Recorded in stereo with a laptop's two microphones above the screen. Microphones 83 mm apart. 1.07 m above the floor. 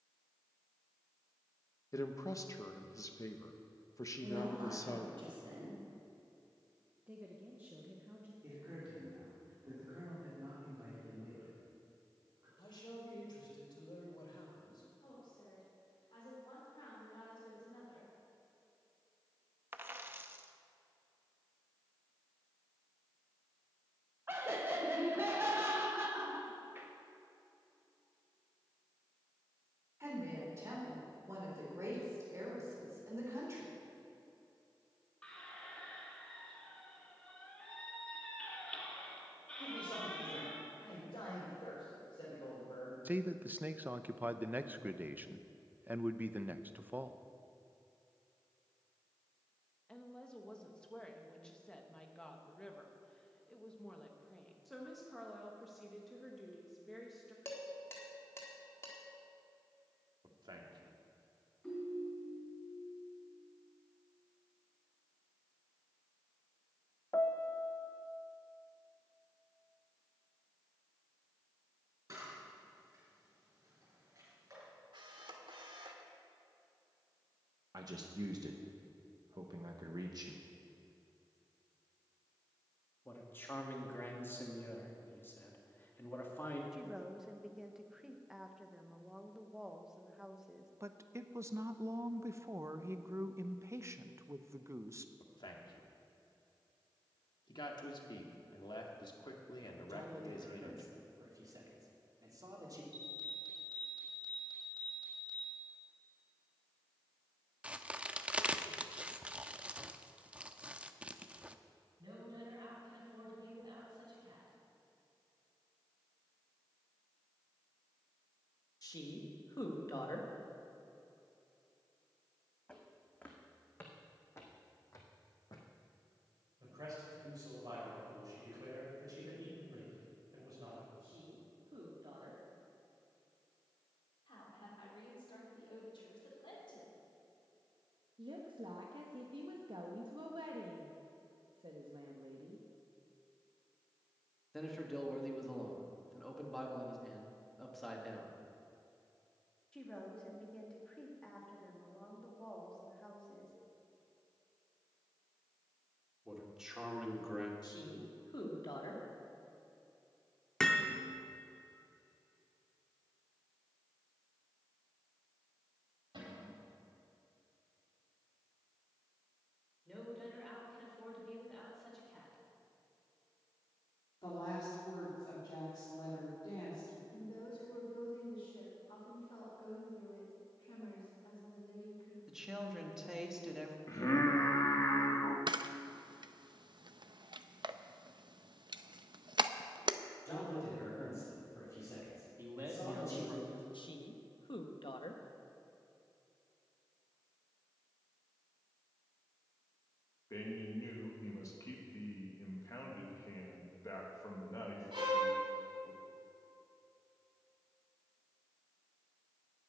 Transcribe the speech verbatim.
It impressed her, this favor, for she nodded silently. David again showed him how to. It occurred to him now that the colonel had not invited him into it. I shall be interested to learn what happens. Oh, absurd. As if one crown were not as good as another. Henrietta Temple, one of the greatest heiresses in the country. Give me something to drink. I am dying of thirst, said the golden bird. Say that the snakes occupied the next gradation and would be the next to fall. And Eliza wasn't swearing when she said, "My God, the river." It was more like praying. So Miss Carlyle proceeded to her duties very strict. Thank you. I just used it, hoping I could reach you. What a charming grand seigneur, he said, and what a fine... She rose and began to creep after them along the walls of the houses. But it was not long before he grew impatient with the goose. Thank you. He got to his feet and left as quickly and directly John looked at as her he entered. earnestly for a few seconds and saw that she... No leather app can afford to be without such a cat. She? Who, daughter? When pressed to do so by her uncle, she declared that she had eaten lately and was not well. She? Who, daughter? How have I reinstarted the overtures that led to it? Looks like as if he was going to a wedding, said his landlady. Senator Dilworthy was alone, with an open Bible in his hand, upside down. She rose and began to creep after them along the walls of the houses. What a charming grand... She? Who, daughter? No leather app can afford to be without such a cat. The last words of Jack's letter danced. And those who were building the ship often felt going through it tremors as when the new crew... The children tasted every... John looked at her earnestly for a few seconds. He led down the room. She? Who, daughter? Then he knew he must keep the impounded hand back from the knife.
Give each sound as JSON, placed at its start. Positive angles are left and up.
{"t": 1.9, "sound": "a man speaking", "side_deg": 40, "distance_m": 0.8}
{"t": 4.2, "sound": "a woman speaking", "side_deg": -85, "distance_m": 4.5}
{"t": 7.1, "sound": "a woman speaking", "side_deg": -20, "distance_m": 0.9}
{"t": 8.4, "sound": "a man speaking", "side_deg": -40, "distance_m": 3.0}
{"t": 12.6, "sound": "a man speaking", "side_deg": 65, "distance_m": 4.5}
{"t": 15.0, "sound": "a woman speaking", "side_deg": 70, "distance_m": 3.5}
{"t": 19.7, "sound": "a dropped coin", "side_deg": -25, "distance_m": 0.5}
{"t": 24.3, "sound": "laughter", "side_deg": -30, "distance_m": 0.8}
{"t": 30.0, "sound": "a woman speaking", "side_deg": -35, "distance_m": 3.5}
{"t": 35.2, "sound": "a squeak", "side_deg": 15, "distance_m": 3.0}
{"t": 39.6, "sound": "a man speaking", "side_deg": 75, "distance_m": 4.0}
{"t": 43.0, "sound": "a man speaking", "side_deg": -20, "distance_m": 0.7}
{"t": 49.9, "sound": "a woman speaking", "side_deg": 10, "distance_m": 1.1}
{"t": 54.6, "sound": "a woman speaking", "side_deg": 0, "distance_m": 1.1}
{"t": 57.5, "sound": "dishes clattering", "side_deg": 35, "distance_m": 1.6}
{"t": 60.2, "sound": "a man speaking", "side_deg": -60, "distance_m": 2.0}
{"t": 61.6, "sound": "a ringtone", "side_deg": 10, "distance_m": 3.5}
{"t": 67.1, "sound": "a piano", "side_deg": 30, "distance_m": 0.8}
{"t": 72.1, "sound": "a camera shutter", "side_deg": -40, "distance_m": 5.5}
{"t": 74.9, "sound": "a camera shutter", "side_deg": -75, "distance_m": 1.4}
{"t": 77.7, "sound": "a man speaking", "side_deg": -50, "distance_m": 0.9}
{"t": 83.0, "sound": "a man speaking", "side_deg": 25, "distance_m": 2.5}
{"t": 86.7, "sound": "a woman speaking", "side_deg": -5, "distance_m": 0.9}
{"t": 90.8, "sound": "a woman speaking", "side_deg": -35, "distance_m": 0.8}
{"t": 95.2, "sound": "a man speaking", "side_deg": 65, "distance_m": 1.8}
{"t": 99.9, "sound": "a man speaking", "side_deg": -50, "distance_m": 3.5}
{"t": 102.9, "sound": "an alarm", "side_deg": -75, "distance_m": 5.5}
{"t": 107.6, "sound": "a crack", "side_deg": -15, "distance_m": 0.6}
{"t": 112.0, "sound": "a woman speaking", "side_deg": -55, "distance_m": 4.5}
{"t": 118.8, "sound": "a woman speaking", "side_deg": 50, "distance_m": 1.4}
{"t": 122.7, "sound": "footsteps", "side_deg": 15, "distance_m": 3.5}
{"t": 126.6, "sound": "a man speaking", "side_deg": -50, "distance_m": 5.5}
{"t": 131.0, "sound": "a woman speaking", "side_deg": -80, "distance_m": 2.0}
{"t": 134.3, "sound": "a woman speaking", "side_deg": 80, "distance_m": 3.5}
{"t": 138.2, "sound": "a woman speaking", "side_deg": -75, "distance_m": 1.0}
{"t": 144.5, "sound": "a man speaking", "side_deg": 0, "distance_m": 2.0}
{"t": 149.7, "sound": "a woman speaking", "side_deg": 10, "distance_m": 1.9}
{"t": 156.2, "sound": "a man speaking", "side_deg": -5, "distance_m": 2.5}
{"t": 157.6, "sound": "a woman speaking", "side_deg": 55, "distance_m": 1.8}
{"t": 160.6, "sound": "hammering", "side_deg": 5, "distance_m": 0.9}
{"t": 166.1, "sound": "a cupboard door", "side_deg": -85, "distance_m": 4.0}
{"t": 169.8, "sound": "a woman speaking", "side_deg": 5, "distance_m": 3.5}
{"t": 174.2, "sound": "a woman speaking", "side_deg": 55, "distance_m": 3.0}
{"t": 177.1, "sound": "a woman speaking", "side_deg": 85, "distance_m": 4.0}
{"t": 182.3, "sound": "a woman speaking", "side_deg": -5, "distance_m": 1.3}
{"t": 183.9, "sound": "singing", "side_deg": 40, "distance_m": 1.4}
{"t": 185.5, "sound": "a camera shutter", "side_deg": -65, "distance_m": 0.5}
{"t": 190.2, "sound": "a man speaking", "side_deg": 35, "distance_m": 5.0}
{"t": 192.4, "sound": "a man speaking", "side_deg": -30, "distance_m": 1.9}
{"t": 193.7, "sound": "a woman speaking", "side_deg": 80, "distance_m": 1.1}
{"t": 200.3, "sound": "a man speaking", "side_deg": 40, "distance_m": 1.8}
{"t": 204.9, "sound": "a violin", "side_deg": -80, "distance_m": 4.5}